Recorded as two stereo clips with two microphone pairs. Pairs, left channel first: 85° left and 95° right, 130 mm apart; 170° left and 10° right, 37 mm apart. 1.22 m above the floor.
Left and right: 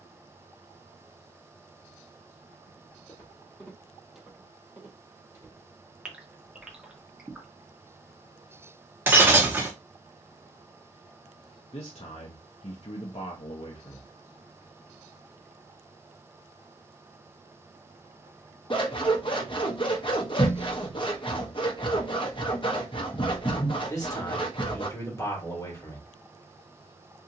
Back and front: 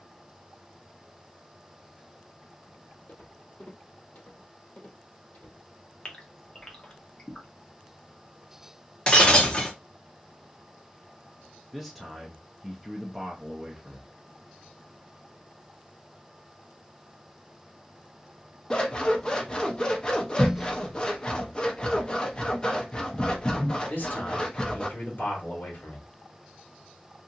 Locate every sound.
3.1 s footsteps: 155° left, 1.7 m; by 5.5 s 155° right, 1.9 m
6.0 s a gasp: 165° right, 0.7 m
9.1 s breaking glass: 155° right, 0.8 m
11.7 s a man speaking: 75° left, 0.5 m
18.7 s scissors: 110° left, 0.6 m
23.9 s a man speaking: 150° left, 1.5 m